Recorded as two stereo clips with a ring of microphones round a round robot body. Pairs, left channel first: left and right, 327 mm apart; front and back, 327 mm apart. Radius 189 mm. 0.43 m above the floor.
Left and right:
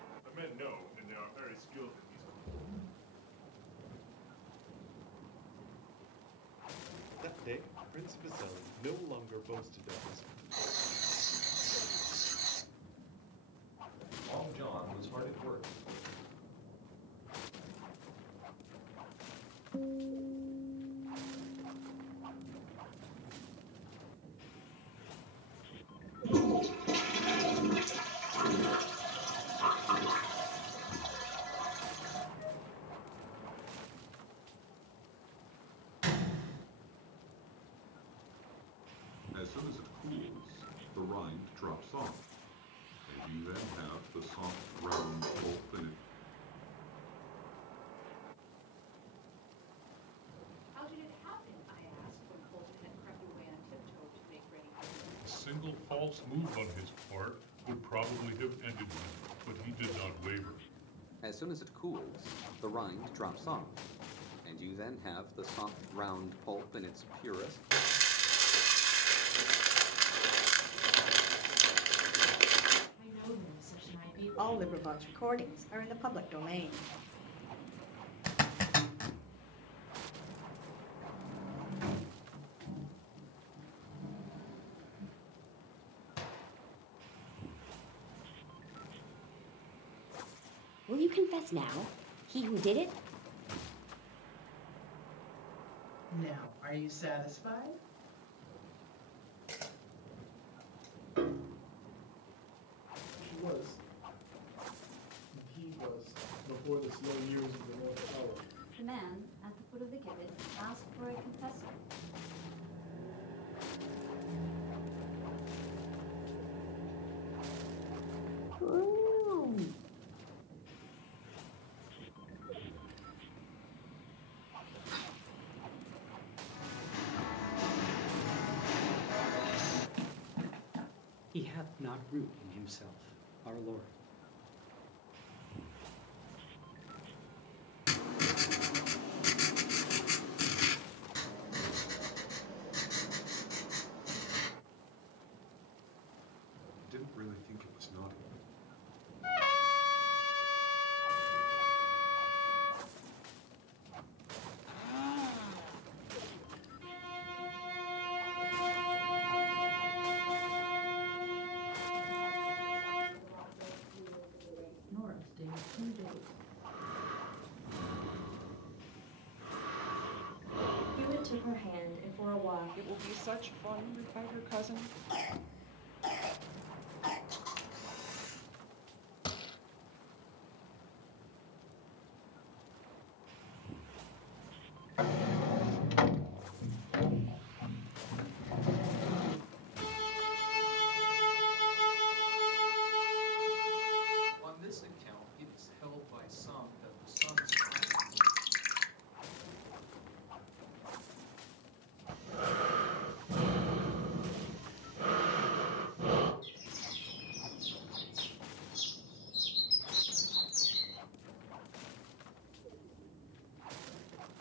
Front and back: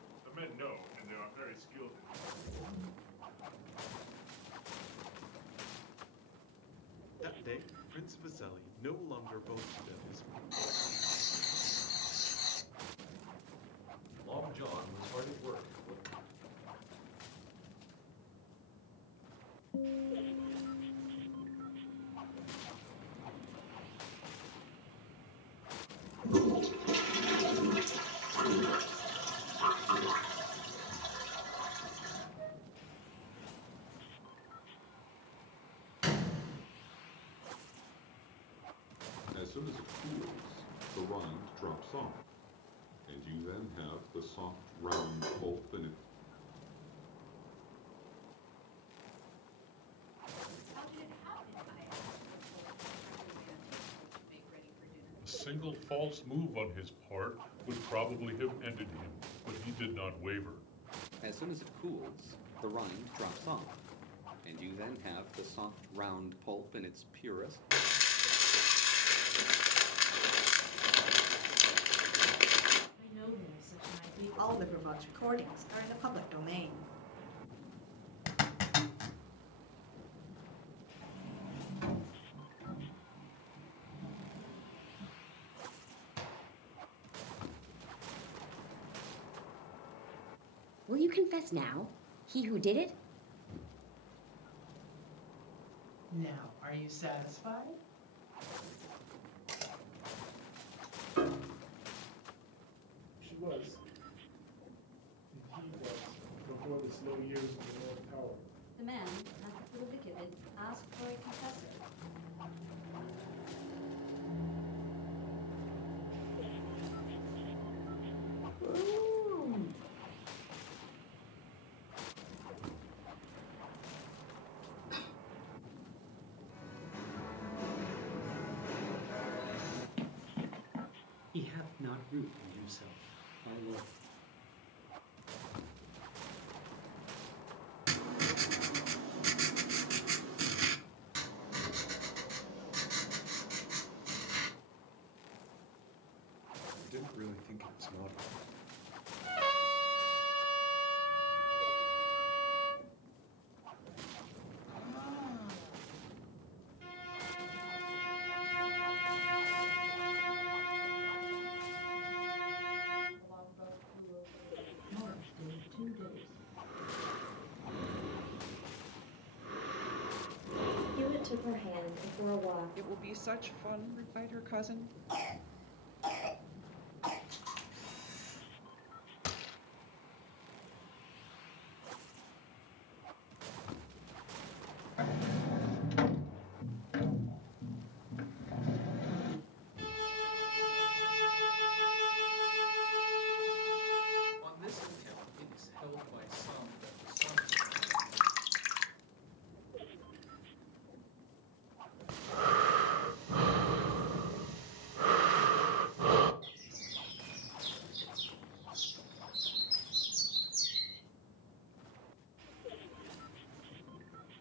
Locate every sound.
0.2 s a man speaking: 145° right, 2.5 m; by 2.4 s straight behind, 5 m
2.5 s a splash: 170° right, 3 m
7.2 s a man speaking: 30° right, 1.0 m
10.5 s writing: 45° right, 0.8 m
14.2 s a man speaking: 175° right, 5.5 m
16.1 s snoring: 125° right, 2.5 m
19.7 s a guitar: 5° right, 0.6 m
26.2 s a toilet flushing: straight behind, 3.5 m
32.4 s a flute: 130° left, 4 m
36.0 s a gunshot: 100° right, 3 m
39.3 s a man speaking: 70° right, 1.6 m
44.9 s dishes clattering: 130° right, 2.5 m
50.7 s a woman speaking: 175° right, 5 m
55.2 s a man speaking: 90° right, 1.7 m
61.2 s a man speaking: 155° left, 0.7 m
67.7 s dishes clattering: 45° right, 1.0 m
73.0 s a woman speaking: 130° left, 2 m
74.4 s a woman speaking: 175° left, 1.6 m
78.3 s a zipper: 25° left, 1.5 m
81.0 s a sliding door: 150° right, 3.5 m
86.2 s a gunshot: 135° left, 1.3 m
90.9 s a woman speaking: 145° right, 0.8 m
96.1 s a woman speaking: 145° left, 4.5 m
99.5 s a camera shutter: 175° right, 1.8 m
101.2 s a piano: 140° right, 0.9 m
103.2 s a man speaking: 130° left, 2.0 m
108.8 s a woman speaking: 175° right, 4 m
112.0 s a microwave: 105° right, 2.5 m
118.6 s a cat meowing: 55° left, 0.7 m
124.9 s a cough: 115° right, 2.5 m
126.5 s singing: 85° left, 0.6 m
130.0 s running footsteps: 110° right, 3 m
131.3 s a man speaking: straight behind, 1.2 m
137.9 s writing: 135° left, 0.6 m
141.2 s writing: 170° left, 2.5 m
146.8 s a man speaking: 125° right, 1.6 m
149.2 s a trumpet: 110° left, 1.6 m
154.7 s a blender: 80° left, 0.7 m
156.8 s a violin: 165° right, 4.5 m
163.2 s a woman speaking: 175° left, 4.5 m
164.9 s a woman speaking: 170° right, 5 m
166.4 s breathing: 120° right, 1.9 m
171.0 s a woman speaking: 115° right, 2.5 m
172.8 s a woman speaking: 145° right, 0.9 m
175.1 s a cough: 140° left, 3 m
177.3 s a camera shutter: 110° left, 2.5 m
179.2 s a gunshot: 15° left, 0.6 m
185.0 s a sliding door: 60° left, 0.8 m
189.8 s a violin: 110° left, 3.5 m
194.4 s a man speaking: 130° right, 1.7 m
197.2 s dripping: 25° left, 0.7 m
202.1 s breathing: 160° right, 0.8 m
206.4 s a bird: 125° left, 5 m